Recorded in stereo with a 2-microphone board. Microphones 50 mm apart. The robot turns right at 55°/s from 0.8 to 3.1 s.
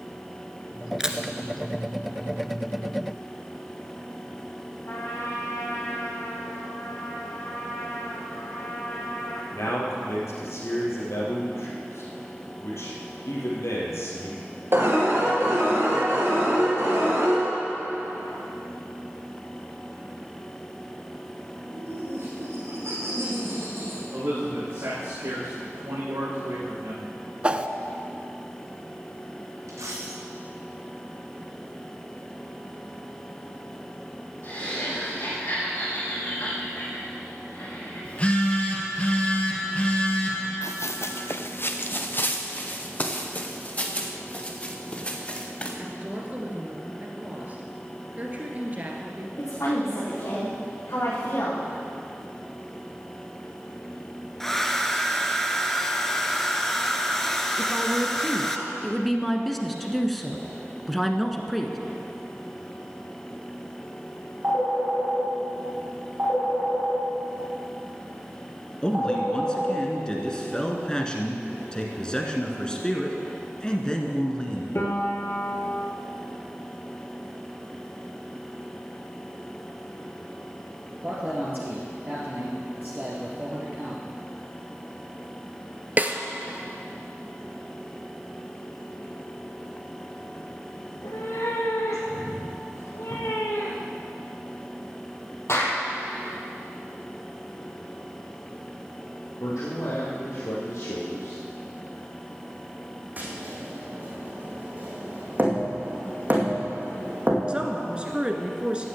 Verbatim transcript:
Now commenced a series of evolutions, which even then seemed Elizabeth sat scarce twenty yards away from him. It's funny, said the kid, how I feel. If I were a priest, it would be my business to do so, but I'm not a priest. Only once again did this fell passion take possession of her spirit, and then only in. Clark Ledonsky, captaining the sledge with four hundred count. Bertram laughed and shrugged his shoulders. Someone was hurriedly forced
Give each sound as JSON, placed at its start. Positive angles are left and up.
{"t": 1.0, "sound": "a camera shutter", "side_deg": -10, "distance_m": 1.2}
{"t": 4.9, "sound": "a trumpet", "side_deg": 70, "distance_m": 3.5}
{"t": 9.5, "sound": "a man speaking", "side_deg": 65, "distance_m": 4.0}
{"t": 14.7, "sound": "an alarm", "side_deg": -55, "distance_m": 3.5}
{"t": 21.6, "sound": "laughter", "side_deg": -60, "distance_m": 4.5}
{"t": 24.1, "sound": "a man speaking", "side_deg": -75, "distance_m": 6.0}
{"t": 27.4, "sound": "a whoosh", "side_deg": -20, "distance_m": 0.5}
{"t": 29.7, "sound": "a dropped coin", "side_deg": -85, "distance_m": 5.0}
{"t": 34.4, "sound": "laughter", "side_deg": 50, "distance_m": 4.5}
{"t": 38.0, "sound": "a phone buzzing", "side_deg": 25, "distance_m": 3.0}
{"t": 40.6, "sound": "running footsteps", "side_deg": 65, "distance_m": 0.8}
{"t": 45.8, "sound": "a woman speaking", "side_deg": -30, "distance_m": 1.9}
{"t": 49.4, "sound": "a woman speaking", "side_deg": 65, "distance_m": 5.5}
{"t": 54.4, "sound": "a hair dryer", "side_deg": 10, "distance_m": 0.9}
{"t": 57.6, "sound": "a woman speaking", "side_deg": 5, "distance_m": 1.1}
{"t": 64.4, "sound": "a phone ringing", "side_deg": -50, "distance_m": 4.5}
{"t": 68.8, "sound": "a man speaking", "side_deg": 15, "distance_m": 1.7}
{"t": 74.8, "sound": "a piano", "side_deg": 50, "distance_m": 2.0}
{"t": 81.0, "sound": "a man speaking", "side_deg": -35, "distance_m": 2.5}
{"t": 86.0, "sound": "a snare drum", "side_deg": -35, "distance_m": 1.0}
{"t": 90.9, "sound": "a cat meowing", "side_deg": 85, "distance_m": 4.5}
{"t": 95.5, "sound": "a clap", "side_deg": 60, "distance_m": 3.5}
{"t": 99.4, "sound": "a man speaking", "side_deg": 75, "distance_m": 3.5}
{"t": 103.2, "sound": "tapping", "side_deg": -35, "distance_m": 4.0}
{"t": 107.5, "sound": "a woman speaking", "side_deg": -20, "distance_m": 1.4}